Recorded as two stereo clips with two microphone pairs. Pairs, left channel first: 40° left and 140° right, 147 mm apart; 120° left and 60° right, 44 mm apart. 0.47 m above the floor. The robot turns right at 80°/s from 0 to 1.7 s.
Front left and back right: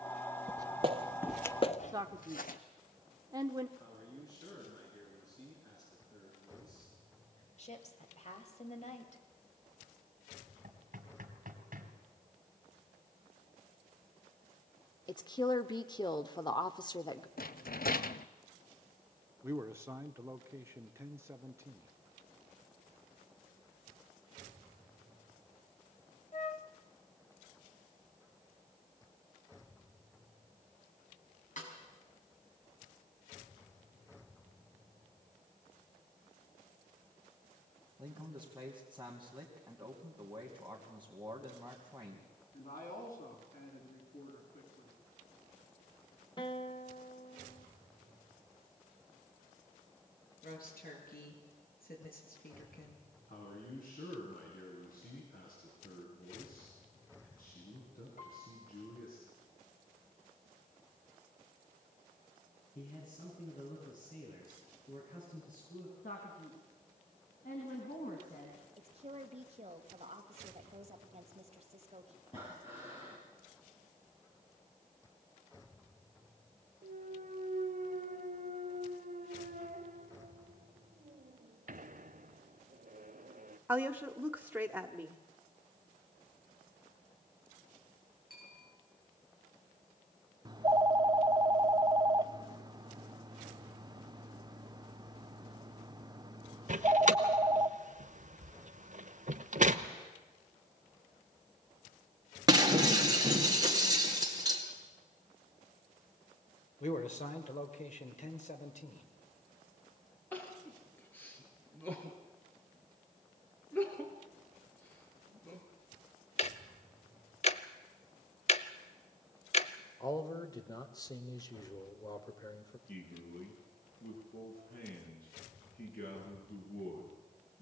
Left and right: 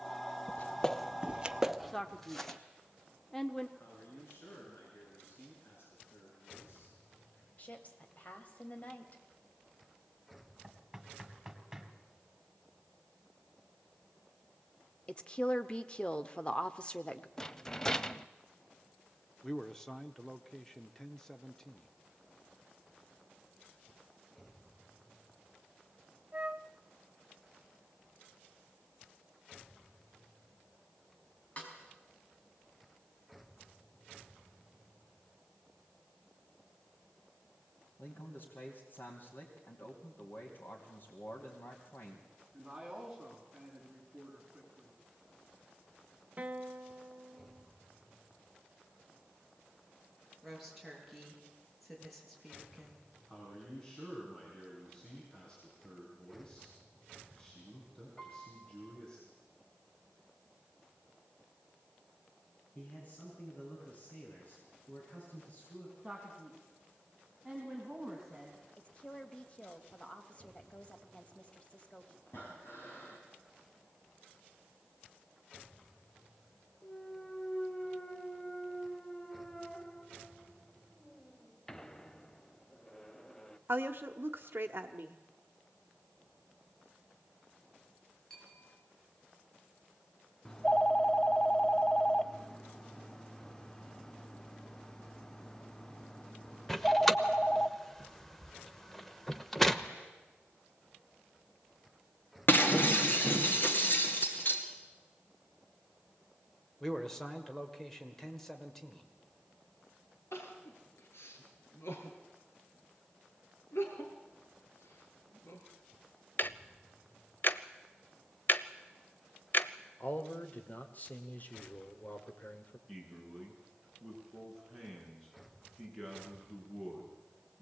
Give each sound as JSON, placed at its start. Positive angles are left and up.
{"t": 0.5, "sound": "footsteps", "azimuth_deg": 145, "distance_m": 0.9}
{"t": 1.9, "sound": "a man speaking", "azimuth_deg": -175, "distance_m": 0.9}
{"t": 3.8, "sound": "a man speaking", "azimuth_deg": 105, "distance_m": 7.0}
{"t": 7.6, "sound": "a woman speaking", "azimuth_deg": 75, "distance_m": 2.5}
{"t": 10.6, "sound": "knocking", "azimuth_deg": -140, "distance_m": 2.0}
{"t": 15.1, "sound": "a woman speaking", "azimuth_deg": 80, "distance_m": 0.9}
{"t": 17.4, "sound": "a rattle", "azimuth_deg": 45, "distance_m": 0.6}
{"t": 19.4, "sound": "a man speaking", "azimuth_deg": 180, "distance_m": 0.8}
{"t": 26.3, "sound": "a flute", "azimuth_deg": 0, "distance_m": 0.7}
{"t": 31.6, "sound": "a snare drum", "azimuth_deg": 65, "distance_m": 4.5}
{"t": 38.0, "sound": "a man speaking", "azimuth_deg": 140, "distance_m": 3.0}
{"t": 42.5, "sound": "a man speaking", "azimuth_deg": 20, "distance_m": 6.0}
{"t": 46.4, "sound": "a guitar", "azimuth_deg": -10, "distance_m": 1.3}
{"t": 50.4, "sound": "a woman speaking", "azimuth_deg": 30, "distance_m": 6.5}
{"t": 53.3, "sound": "a man speaking", "azimuth_deg": 50, "distance_m": 4.5}
{"t": 58.2, "sound": "a piano", "azimuth_deg": 55, "distance_m": 3.5}
{"t": 62.8, "sound": "a man speaking", "azimuth_deg": 70, "distance_m": 6.0}
{"t": 66.0, "sound": "a man speaking", "azimuth_deg": 25, "distance_m": 4.0}
{"t": 68.8, "sound": "a woman speaking", "azimuth_deg": 180, "distance_m": 2.5}
{"t": 72.3, "sound": "breathing", "azimuth_deg": 90, "distance_m": 8.0}
{"t": 76.8, "sound": "a clunk", "azimuth_deg": -165, "distance_m": 0.7}
{"t": 83.7, "sound": "a woman speaking", "azimuth_deg": -65, "distance_m": 1.1}
{"t": 88.3, "sound": "a bell", "azimuth_deg": 45, "distance_m": 8.5}
{"t": 90.5, "sound": "a phone ringing", "azimuth_deg": 180, "distance_m": 0.6}
{"t": 96.7, "sound": "a door slam", "azimuth_deg": -160, "distance_m": 0.9}
{"t": 102.5, "sound": "breaking glass", "azimuth_deg": 155, "distance_m": 2.5}
{"t": 106.8, "sound": "a man speaking", "azimuth_deg": 45, "distance_m": 2.0}
{"t": 110.3, "sound": "crying", "azimuth_deg": 120, "distance_m": 3.0}
{"t": 116.4, "sound": "ticking", "azimuth_deg": 85, "distance_m": 0.7}
{"t": 120.0, "sound": "a man speaking", "azimuth_deg": 95, "distance_m": 1.8}
{"t": 122.9, "sound": "a man speaking", "azimuth_deg": 40, "distance_m": 6.0}